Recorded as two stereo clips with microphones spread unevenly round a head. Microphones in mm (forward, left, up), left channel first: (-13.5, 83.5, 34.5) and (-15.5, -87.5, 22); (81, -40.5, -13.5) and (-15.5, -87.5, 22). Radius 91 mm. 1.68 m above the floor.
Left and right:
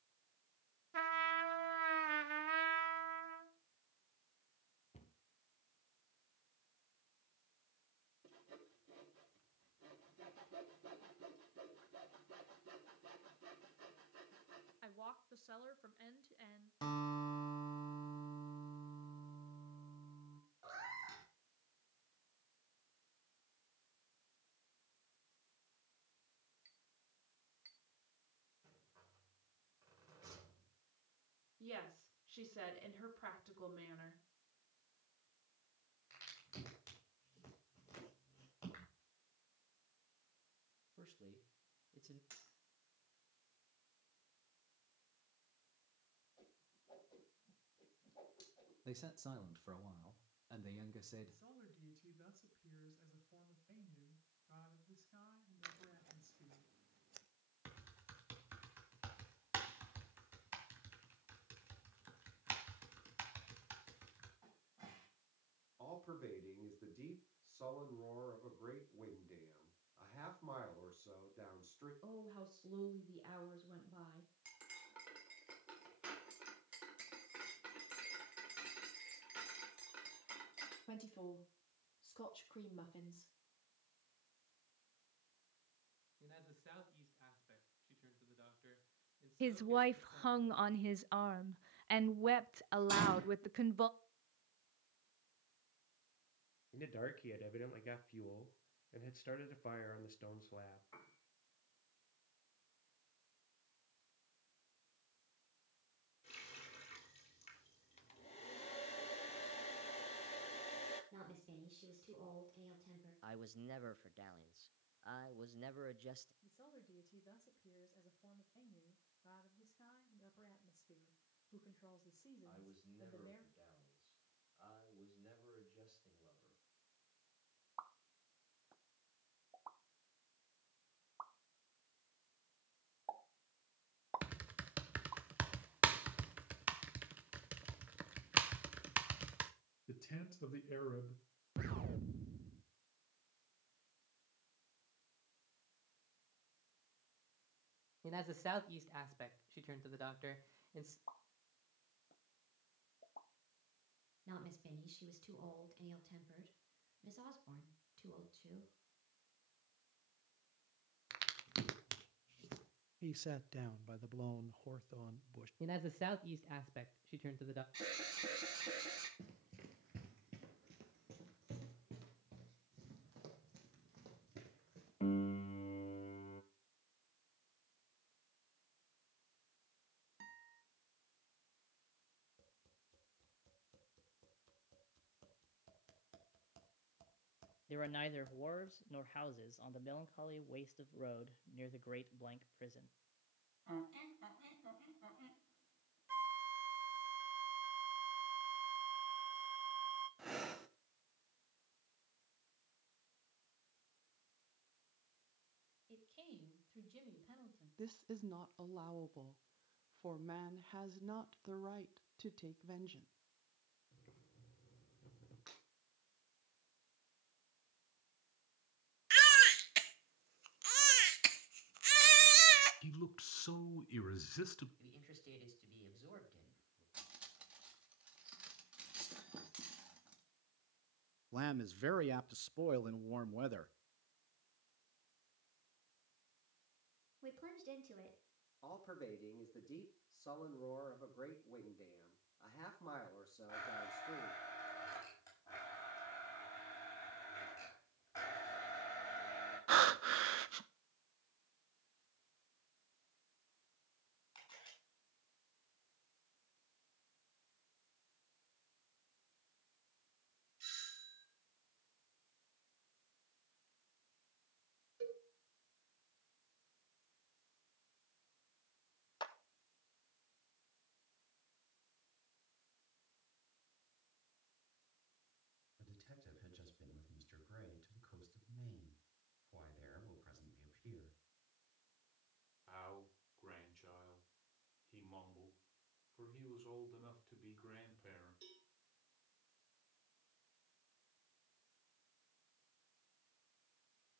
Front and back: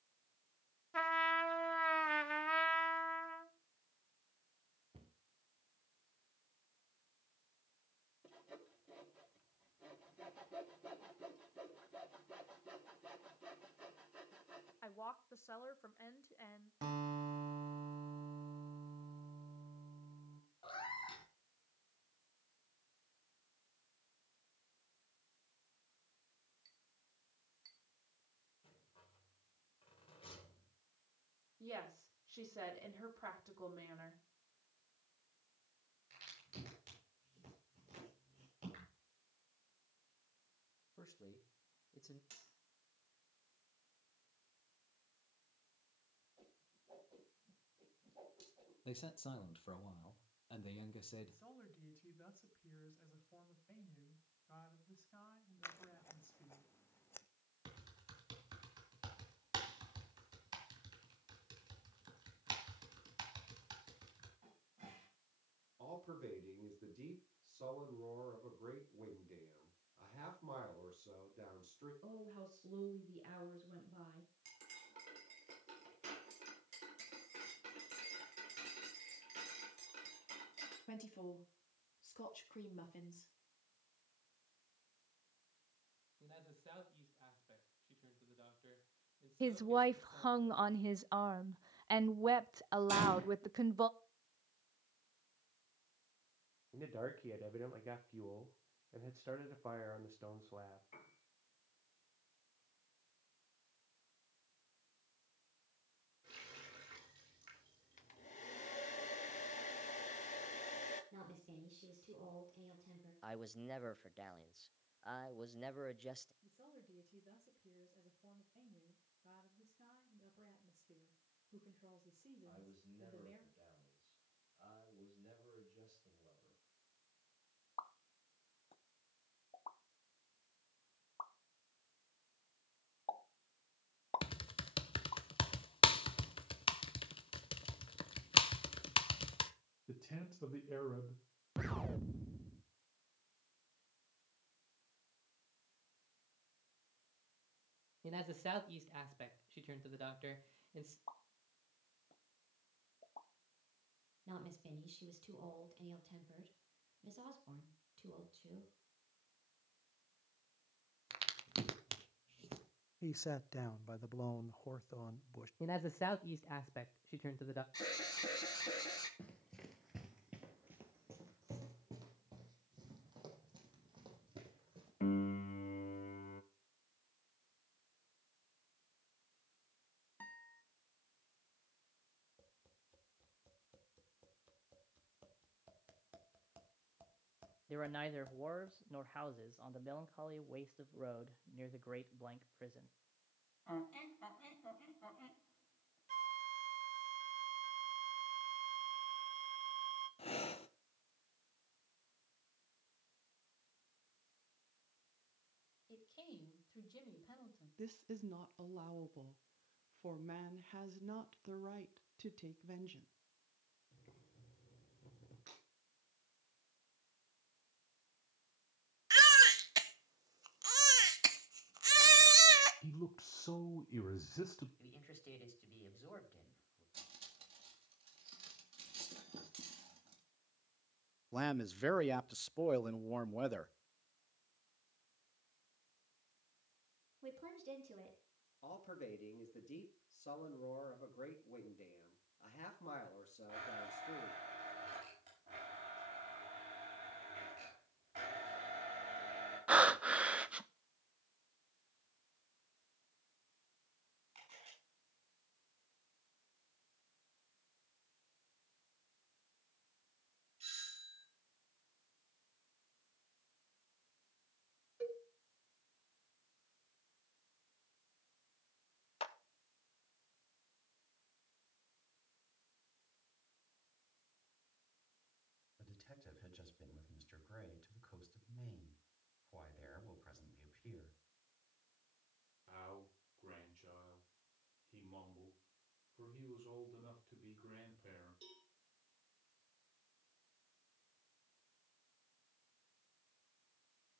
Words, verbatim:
I walked the cellar from end to end. Yes, she said in her practical manner. Firstly, it's an... They sat silent for a while, and the younger said, The solar deity thus appears as a form of Bennu, god of the sky and upper atmosphere. All-pervading is the deep, sullen roar of a great wind dam, a half mile or so downstream. Oh, how slowly the hours went by. Twenty-four. Scotch cream muffins. And as a southeast aspect, she turned to the doctor. His wife hung on his arm and wept aloud with the convulsion. In the dark, he had evidently got fuel and had started a fire on the stone slab. Not Miss Fanny, she was too old and ill-tempered. I was never for dalliance. I was never a jest. The solar deity thus appears as a form of Bennu, god of the sky and upper atmosphere, who controls the seasons. I was never for mar- dalliance. I was never a jesting lover. The tent of the Arab. And as a southeast aspect, she turned to the doctor. And s- Not Miss Binny, she was too old and ill-tempered. Miss Osborne, too old too. He sat down by the blown hawthorn bush. And as a southeast aspect, she turned to the doctor. There are neither wharves nor houses on the melancholy waste of road near the great blank prison. It came through Jimmy Pendleton. This is not allowable, for man has not the right to take vengeance. He looked so irresistible. To be interested is to be absorbed in. Lamb is very apt to spoil in warm weather. We plunged into it. All-pervading is the deep, sullen roar of a great wind dam, a half mile or so downstream. A detective had just been with Mister Gray to the coast of Maine. Why there will presently appear. Our grandchild, he mumbled, for he was old enough to be grandparent.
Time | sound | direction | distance
0.9 | a trumpet | 55° right | 1.2 m
4.9 | a cupboard door | 145° left | 1.1 m
8.2 | sawing | 75° right | 4 m
14.8 | a woman speaking | 50° right | 1.3 m
16.8 | a guitar | 150° left | 3 m
20.6 | a cat meowing | 20° right | 2 m
26.6 | a clink | 170° right | 1.5 m
28.6 | a rattle | 15° right | 3.5 m
31.6 | a woman speaking | 95° right | 4 m
36.1 | a crack | 165° left | 8 m
41.0 | a man speaking | 40° right | 2.5 m
42.3 | a dropped coin | 170° right | 3.5 m
46.4 | a whoosh | 155° left | 3.5 m
48.9 | a man speaking | 20° right | 1.3 m
51.2 | a woman speaking | 50° right | 5 m
55.6 | scissors | 55° right | 0.6 m
57.6 | typing on a keyboard | 170° right | 2.5 m
64.4 | a cupboard door | 165° right | 6 m
65.8 | a man speaking | 170° right | 5.5 m
72.0 | a woman speaking | 160° right | 2.5 m
74.5 | cutlery clinking | 175° right | 4 m
80.9 | a woman speaking | 25° left | 2.5 m
86.2 | a man speaking | 115° right | 3.5 m
89.4 | a woman speaking | 120° right | 0.5 m
92.9 | a gunshot | 160° right | 8 m
96.7 | a man speaking | 135° left | 1.4 m
100.9 | a piano | 15° left | 2.5 m
106.2 | a running tap | 145° left | 3.5 m
108.0 | a hair dryer | 30° left | 1.3 m
111.1 | a woman speaking | 150° right | 5 m
113.2 | a man speaking | 70° right | 0.7 m
116.4 | a woman speaking | 160° left | 3.5 m
122.5 | a man speaking | 175° right | 9.5 m
127.8 | a pop | 10° right | 0.6 m
134.2 | typing on a keyboard | 5° right | 0.6 m
139.9 | a man speaking | 125° left | 1.6 m
141.6 | an explosion | 95° right | 0.6 m
148.0 | a man speaking | 165° right | 1.7 m
151.1 | a pop | 70° left | 0.5 m
154.3 | a woman speaking | 130° right | 2.5 m
161.1 | a crack | 120° right | 1.3 m
163.0 | a man speaking | 40° right | 0.5 m
165.6 | a man speaking | 55° right | 0.6 m
167.7 | an alarm | 25° right | 3 m
169.2 | running footsteps | 70° right | 1.8 m
175.0 | a piano | 30° left | 0.7 m
180.2 | a guitar | 60° right | 1.3 m
182.4 | tapping | 90° right | 2.5 m
187.7 | a man speaking | 135° left | 0.5 m
193.7 | a squeak | 55° right | 4 m
196.1 | a flute | 170° right | 0.8 m
200.2 | breathing | 5° right | 0.9 m
205.9 | a woman speaking | 30° right | 4 m
207.8 | a woman speaking | 160° right | 0.8 m
213.9 | boiling | 45° left | 2.5 m
215.5 | breaking glass | straight behind | 9.5 m
219.1 | a baby crying | 120° right | 0.9 m
222.8 | a man speaking | 100° left | 0.9 m
224.8 | a man speaking | 45° right | 4.5 m
226.9 | cutlery clinking | 175° right | 1.9 m
231.3 | a man speaking | 70° right | 0.6 m
237.2 | a woman speaking | 140° right | 3 m
238.6 | a man speaking | 15° left | 3 m
243.5 | a blender | 160° left | 6.5 m
249.7 | breathing | 75° right | 0.7 m
254.3 | a camera shutter | 155° left | 7.5 m
260.6 | a doorbell | 125° right | 4.5 m
265.0 | a cowbell | 80° right | 4.5 m
269.2 | a clap | 55° left | 0.6 m
275.8 | a man speaking | 60° right | 5.5 m
282.7 | a man speaking | 175° left | 7.5 m
288.4 | a cowbell | 125° right | 4.5 m